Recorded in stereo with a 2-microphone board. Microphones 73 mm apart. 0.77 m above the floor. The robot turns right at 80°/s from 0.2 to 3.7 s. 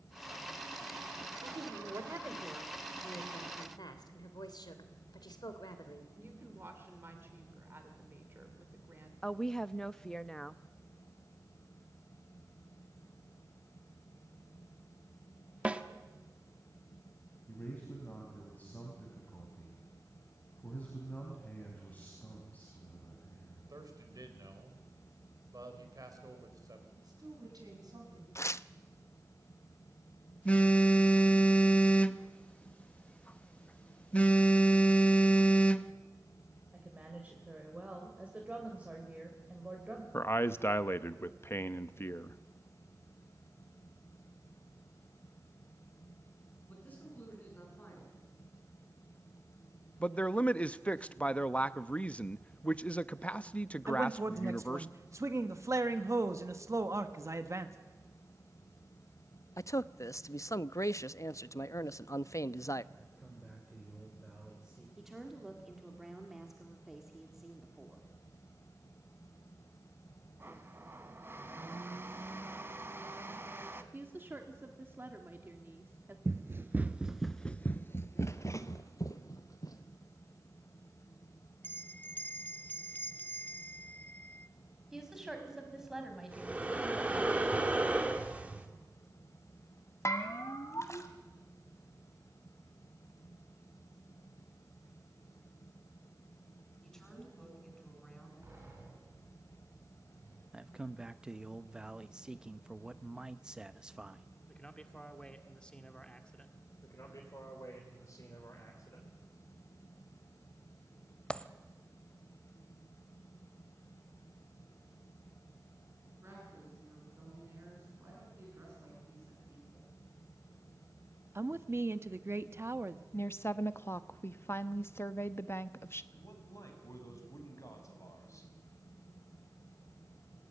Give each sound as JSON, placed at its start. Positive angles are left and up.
{"t": 1.4, "sound": "a woman speaking", "azimuth_deg": -105, "distance_m": 3.0}
{"t": 6.2, "sound": "a woman speaking", "side_deg": -35, "distance_m": 2.5}
{"t": 9.2, "sound": "a woman speaking", "side_deg": 10, "distance_m": 0.5}
{"t": 15.7, "sound": "a snare drum", "side_deg": -20, "distance_m": 1.2}
{"t": 17.5, "sound": "a man speaking", "side_deg": 20, "distance_m": 4.0}
{"t": 23.7, "sound": "a man speaking", "side_deg": -60, "distance_m": 3.5}
{"t": 27.0, "sound": "a woman speaking", "side_deg": -65, "distance_m": 7.0}
{"t": 28.4, "sound": "tearing paper", "side_deg": 40, "distance_m": 0.5}
{"t": 30.4, "sound": "a phone buzzing", "side_deg": 20, "distance_m": 0.7}
{"t": 36.7, "sound": "a woman speaking", "side_deg": -20, "distance_m": 3.0}
{"t": 40.1, "sound": "a man speaking", "side_deg": 35, "distance_m": 0.7}
{"t": 46.7, "sound": "a man speaking", "side_deg": 20, "distance_m": 9.0}
{"t": 50.0, "sound": "a man speaking", "side_deg": 20, "distance_m": 0.6}
{"t": 53.9, "sound": "a man speaking", "side_deg": -45, "distance_m": 1.3}
{"t": 59.6, "sound": "a man speaking", "side_deg": 45, "distance_m": 0.5}
{"t": 62.9, "sound": "a man speaking", "side_deg": -10, "distance_m": 3.5}
{"t": 65.0, "sound": "a woman speaking", "side_deg": -5, "distance_m": 2.0}
{"t": 70.4, "sound": "a blender", "side_deg": -30, "distance_m": 1.4}
{"t": 73.9, "sound": "a woman speaking", "side_deg": -30, "distance_m": 1.8}
{"t": 76.2, "sound": "running footsteps", "side_deg": -40, "distance_m": 1.0}
{"t": 81.6, "sound": "a bell", "side_deg": 25, "distance_m": 0.6}
{"t": 84.9, "sound": "a woman speaking", "side_deg": -10, "distance_m": 4.5}
{"t": 86.3, "sound": "breathing", "side_deg": -20, "distance_m": 1.8}
{"t": 90.0, "sound": "a bell", "side_deg": 40, "distance_m": 1.9}
{"t": 96.8, "sound": "a woman speaking", "side_deg": 10, "distance_m": 8.5}
{"t": 98.4, "sound": "a sliding door", "side_deg": -40, "distance_m": 7.0}
{"t": 100.5, "sound": "a man speaking", "side_deg": -10, "distance_m": 0.7}
{"t": 104.5, "sound": "a man speaking", "side_deg": 15, "distance_m": 2.0}
{"t": 106.8, "sound": "a man speaking", "side_deg": 45, "distance_m": 3.5}
{"t": 111.3, "sound": "a dropped coin", "side_deg": 15, "distance_m": 0.8}
{"t": 116.2, "sound": "a woman speaking", "side_deg": -40, "distance_m": 9.0}
{"t": 121.3, "sound": "a woman speaking", "side_deg": -35, "distance_m": 0.9}
{"t": 123.1, "sound": "a woman speaking", "side_deg": 35, "distance_m": 0.8}
{"t": 126.1, "sound": "a man speaking", "side_deg": 45, "distance_m": 5.0}